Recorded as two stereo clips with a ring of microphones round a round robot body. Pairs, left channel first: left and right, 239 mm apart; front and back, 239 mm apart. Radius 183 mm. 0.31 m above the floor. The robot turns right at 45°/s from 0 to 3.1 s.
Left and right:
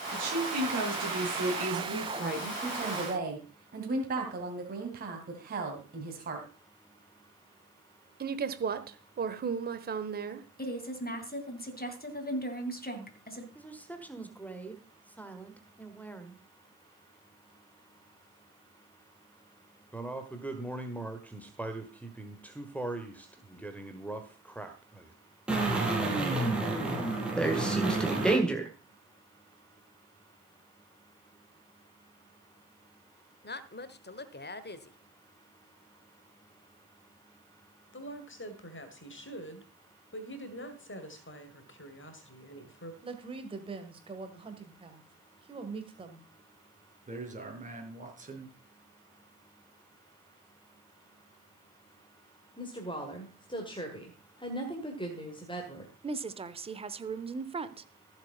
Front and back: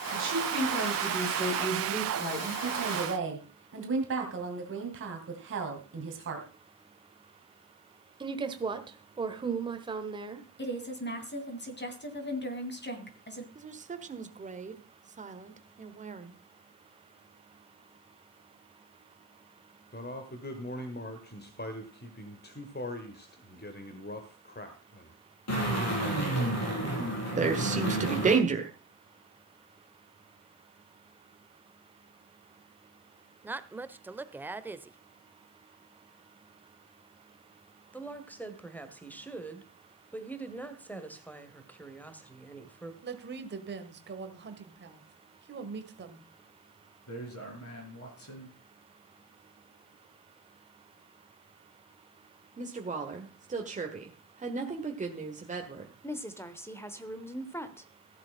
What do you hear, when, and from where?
0.1 s a woman speaking: 145° right, 6.5 m; by 2.5 s 35° right, 6.5 m
2.6 s a woman speaking: 165° right, 2.5 m; by 6.5 s 145° right, 2.5 m
8.2 s a woman speaking: 115° right, 1.2 m
10.6 s a woman speaking: 40° left, 3 m
13.6 s a woman speaking: 170° left, 1.4 m
19.9 s a man speaking: 10° left, 1.6 m
25.5 s a drill: 5° right, 5 m
27.4 s a man speaking: 175° left, 1.5 m
33.4 s a woman speaking: 100° left, 1.1 m
37.9 s a woman speaking: 80° left, 2 m
43.0 s a woman speaking: 155° right, 1.7 m
47.1 s a man speaking: 30° right, 5.5 m
52.6 s a woman speaking: 145° left, 1.7 m
56.0 s a woman speaking: 65° right, 1.0 m